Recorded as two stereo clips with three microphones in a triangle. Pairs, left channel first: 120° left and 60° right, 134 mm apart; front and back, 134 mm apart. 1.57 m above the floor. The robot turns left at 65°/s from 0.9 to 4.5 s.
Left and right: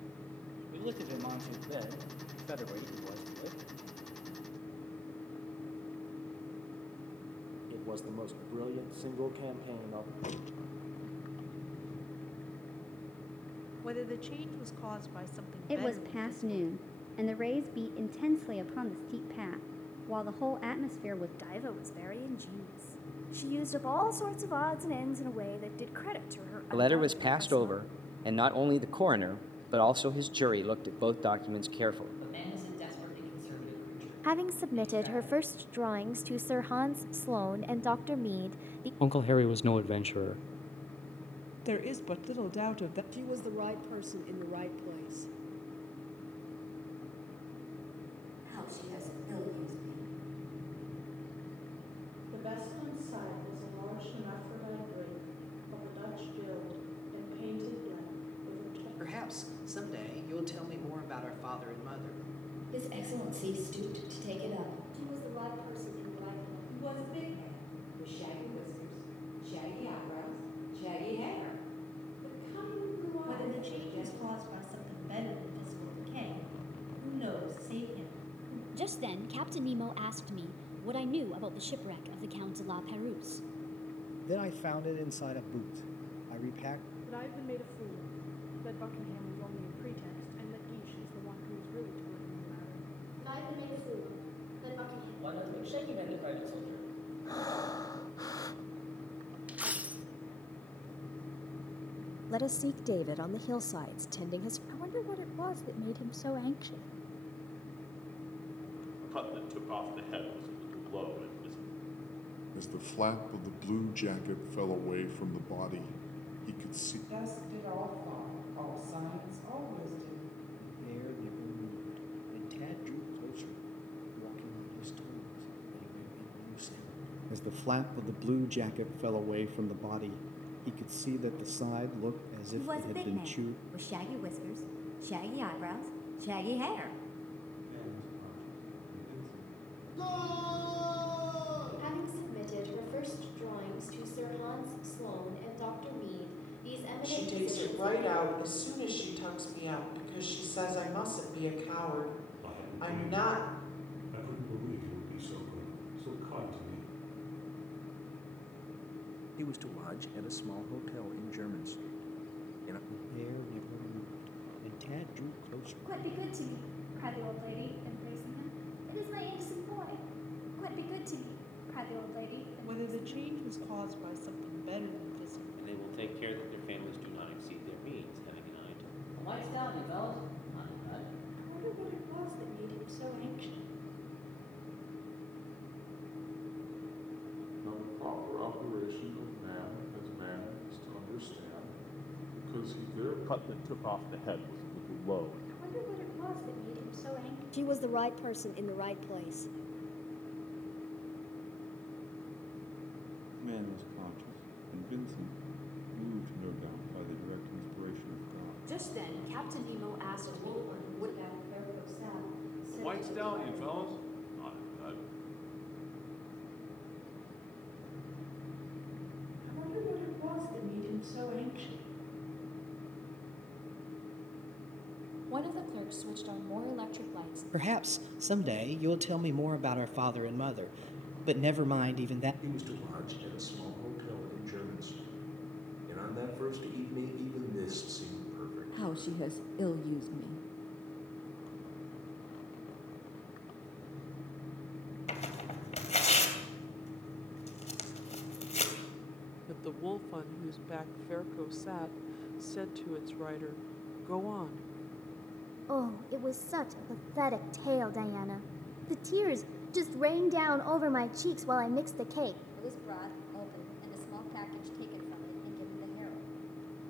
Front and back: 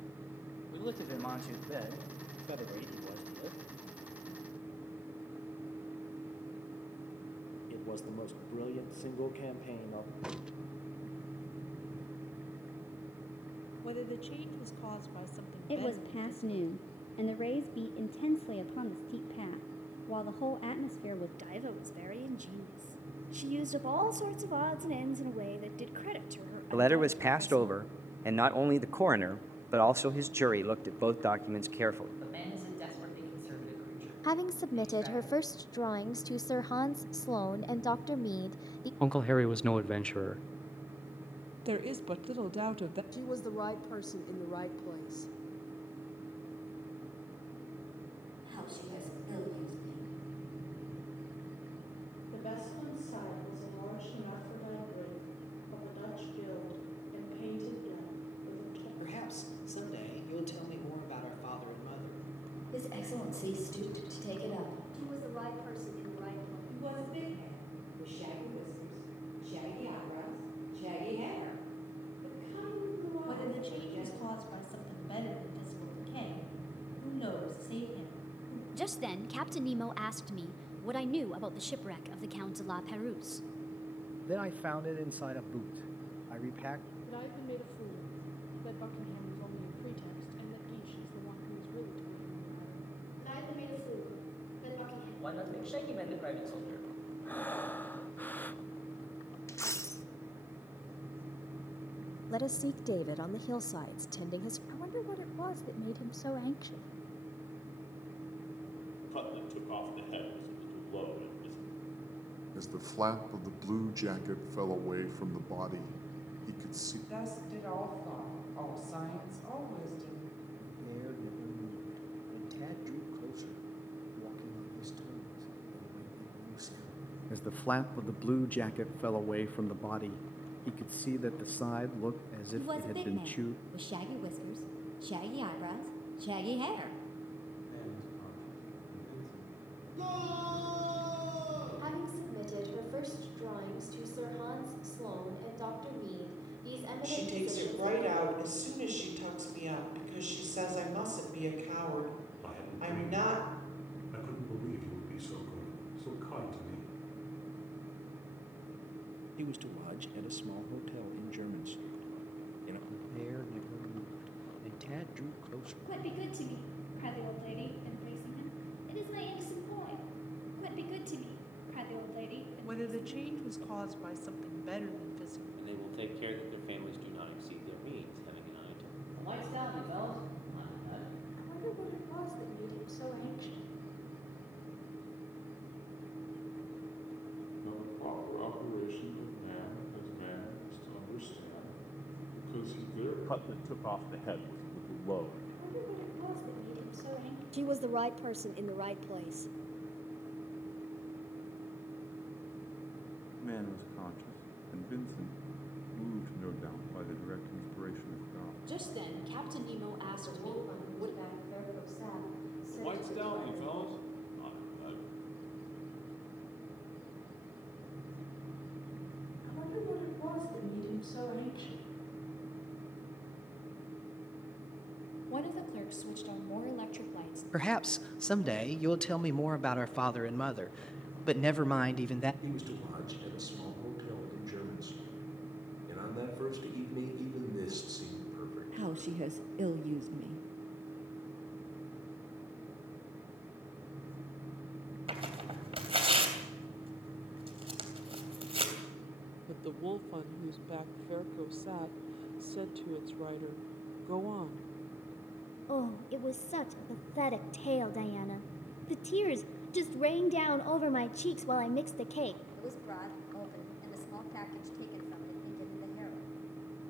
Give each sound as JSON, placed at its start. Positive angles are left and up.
{"t": 0.7, "sound": "a man speaking", "azimuth_deg": -55, "distance_m": 2.5}
{"t": 7.7, "sound": "a man speaking", "azimuth_deg": -15, "distance_m": 2.0}
{"t": 10.2, "sound": "a crack", "azimuth_deg": 95, "distance_m": 0.5}
{"t": 13.8, "sound": "a woman speaking", "azimuth_deg": 35, "distance_m": 1.4}
{"t": 15.7, "sound": "a woman speaking", "azimuth_deg": 25, "distance_m": 0.7}
{"t": 21.4, "sound": "a woman speaking", "azimuth_deg": -170, "distance_m": 1.2}
{"t": 26.7, "sound": "a man speaking", "azimuth_deg": -110, "distance_m": 0.8}
{"t": 32.2, "sound": "a man speaking", "azimuth_deg": 105, "distance_m": 10.0}
{"t": 34.2, "sound": "a woman speaking", "azimuth_deg": -5, "distance_m": 0.5}
{"t": 39.0, "sound": "a man speaking", "azimuth_deg": 80, "distance_m": 0.6}
{"t": 41.6, "sound": "a woman speaking", "azimuth_deg": 140, "distance_m": 1.2}
{"t": 43.1, "sound": "a woman speaking", "azimuth_deg": -60, "distance_m": 1.4}
{"t": 48.5, "sound": "a woman speaking", "azimuth_deg": -125, "distance_m": 9.0}
{"t": 52.3, "sound": "a woman speaking", "azimuth_deg": -25, "distance_m": 6.5}
{"t": 59.0, "sound": "a man speaking", "azimuth_deg": 25, "distance_m": 4.5}
{"t": 62.7, "sound": "a woman speaking", "azimuth_deg": -65, "distance_m": 7.5}
{"t": 64.9, "sound": "a woman speaking", "azimuth_deg": -100, "distance_m": 5.5}
{"t": 66.7, "sound": "a woman speaking", "azimuth_deg": 150, "distance_m": 6.5}
{"t": 73.3, "sound": "a woman speaking", "azimuth_deg": -45, "distance_m": 8.0}
{"t": 78.7, "sound": "a woman speaking", "azimuth_deg": -90, "distance_m": 1.2}
{"t": 84.3, "sound": "a man speaking", "azimuth_deg": 100, "distance_m": 0.7}
{"t": 87.1, "sound": "a woman speaking", "azimuth_deg": 45, "distance_m": 1.5}
{"t": 93.2, "sound": "a woman speaking", "azimuth_deg": -5, "distance_m": 6.5}
{"t": 95.2, "sound": "a man speaking", "azimuth_deg": -85, "distance_m": 8.5}
{"t": 97.2, "sound": "breathing", "azimuth_deg": 70, "distance_m": 0.6}
{"t": 99.5, "sound": "a dropped coin", "azimuth_deg": 0, "distance_m": 0.9}
{"t": 102.3, "sound": "a woman speaking", "azimuth_deg": 60, "distance_m": 0.7}
{"t": 104.7, "sound": "a woman speaking", "azimuth_deg": 60, "distance_m": 0.7}
{"t": 109.1, "sound": "a man speaking", "azimuth_deg": 25, "distance_m": 4.5}
{"t": 112.5, "sound": "a man speaking", "azimuth_deg": 120, "distance_m": 1.7}
{"t": 117.1, "sound": "a woman speaking", "azimuth_deg": -90, "distance_m": 9.5}
{"t": 120.6, "sound": "a man speaking", "azimuth_deg": 120, "distance_m": 2.5}
{"t": 127.3, "sound": "a man speaking", "azimuth_deg": -80, "distance_m": 0.7}
{"t": 132.6, "sound": "a woman speaking", "azimuth_deg": -130, "distance_m": 2.0}
{"t": 137.6, "sound": "a man speaking", "azimuth_deg": -60, "distance_m": 8.5}
{"t": 139.9, "sound": "a shout", "azimuth_deg": 165, "distance_m": 4.5}
{"t": 141.8, "sound": "a woman speaking", "azimuth_deg": 120, "distance_m": 7.0}
{"t": 147.0, "sound": "a woman speaking", "azimuth_deg": 165, "distance_m": 7.5}
{"t": 152.4, "sound": "a man speaking", "azimuth_deg": -90, "distance_m": 6.5}
{"t": 159.4, "sound": "a man speaking", "azimuth_deg": -175, "distance_m": 1.2}
{"t": 162.9, "sound": "a man speaking", "azimuth_deg": 95, "distance_m": 1.0}
{"t": 165.8, "sound": "a woman speaking", "azimuth_deg": 5, "distance_m": 4.0}
{"t": 170.6, "sound": "a woman speaking", "azimuth_deg": -175, "distance_m": 4.5}
{"t": 172.7, "sound": "a woman speaking", "azimuth_deg": -95, "distance_m": 2.5}
{"t": 175.6, "sound": "a man speaking", "azimuth_deg": 140, "distance_m": 3.5}
{"t": 179.2, "sound": "a man speaking", "azimuth_deg": 150, "distance_m": 5.0}
{"t": 181.4, "sound": "a woman speaking", "azimuth_deg": -60, "distance_m": 6.0}
{"t": 187.6, "sound": "a man speaking", "azimuth_deg": -10, "distance_m": 4.0}
{"t": 193.3, "sound": "a man speaking", "azimuth_deg": 65, "distance_m": 0.8}
{"t": 195.5, "sound": "a woman speaking", "azimuth_deg": -160, "distance_m": 6.0}
{"t": 197.5, "sound": "a woman speaking", "azimuth_deg": 150, "distance_m": 0.8}
{"t": 203.4, "sound": "a man speaking", "azimuth_deg": -75, "distance_m": 2.0}
{"t": 208.6, "sound": "a woman speaking", "azimuth_deg": -130, "distance_m": 4.5}
{"t": 210.1, "sound": "a woman speaking", "azimuth_deg": -65, "distance_m": 9.5}
{"t": 212.7, "sound": "a man speaking", "azimuth_deg": 35, "distance_m": 3.0}
{"t": 219.4, "sound": "a woman speaking", "azimuth_deg": -55, "distance_m": 9.0}
{"t": 225.3, "sound": "a woman speaking", "azimuth_deg": -10, "distance_m": 3.0}
{"t": 227.5, "sound": "a man speaking", "azimuth_deg": -85, "distance_m": 0.8}
{"t": 232.4, "sound": "a man speaking", "azimuth_deg": -120, "distance_m": 6.0}
{"t": 238.7, "sound": "a woman speaking", "azimuth_deg": 170, "distance_m": 0.9}
{"t": 245.1, "sound": "tearing paper", "azimuth_deg": 140, "distance_m": 3.0}
{"t": 249.5, "sound": "a woman speaking", "azimuth_deg": -155, "distance_m": 0.6}
{"t": 255.7, "sound": "a woman speaking", "azimuth_deg": 0, "distance_m": 1.0}
{"t": 262.6, "sound": "a woman speaking", "azimuth_deg": 65, "distance_m": 3.0}